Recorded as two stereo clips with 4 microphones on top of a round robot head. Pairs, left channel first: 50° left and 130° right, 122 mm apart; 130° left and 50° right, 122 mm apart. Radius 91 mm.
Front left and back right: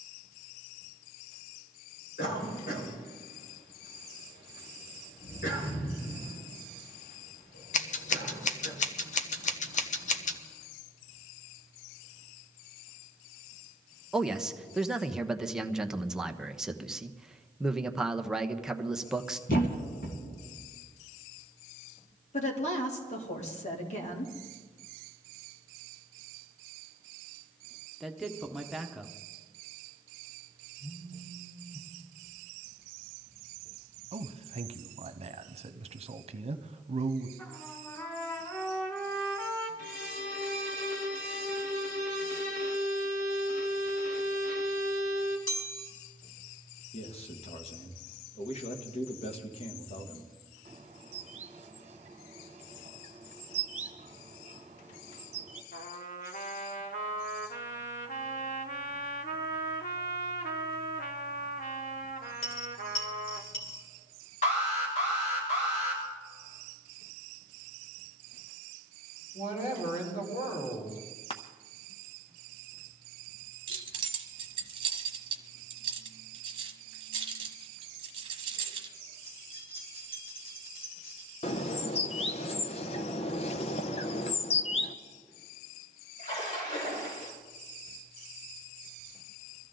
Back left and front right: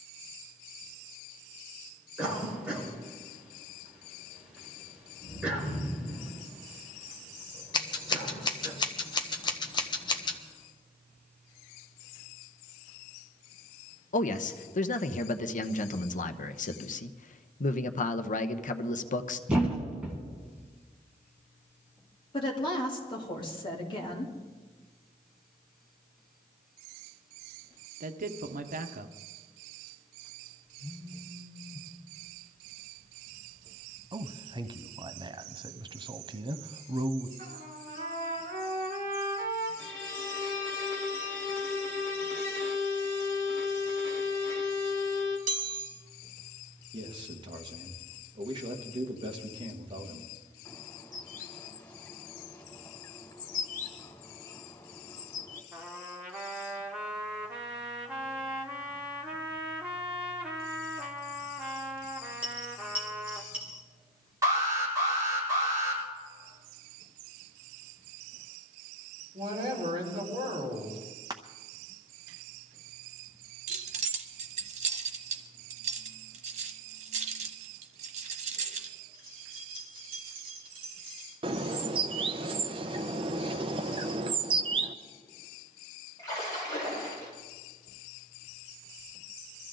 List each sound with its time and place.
2.2 s a cough: 35° left, 5.5 m
7.7 s scissors: 75° left, 1.1 m
14.1 s a man speaking: 145° left, 1.0 m
19.5 s a thud: 35° left, 2.0 m
22.3 s a woman speaking: 80° left, 3 m
28.0 s a man speaking: 45° right, 1.0 m
30.8 s a phone buzzing: 105° left, 2.5 m
34.1 s a man speaking: 100° right, 1.0 m
37.4 s a trumpet: 25° right, 4 m
39.8 s a violin: 65° left, 2.5 m
45.5 s a chime: 15° right, 5.5 m
46.9 s a man speaking: 5° left, 1.8 m
50.6 s a bird: 170° right, 2.0 m
55.7 s a trumpet: 35° left, 1.3 m
62.4 s a dropped coin: 35° left, 2.5 m
64.4 s an alarm: 20° left, 7.5 m
69.3 s a woman speaking: 5° left, 5 m
71.3 s crushing: 10° left, 0.6 m
73.7 s keys jangling: 75° right, 1.2 m
79.1 s keys jangling: straight ahead, 4.5 m
81.4 s a bird: 5° left, 0.6 m
86.2 s a splash: 70° left, 7 m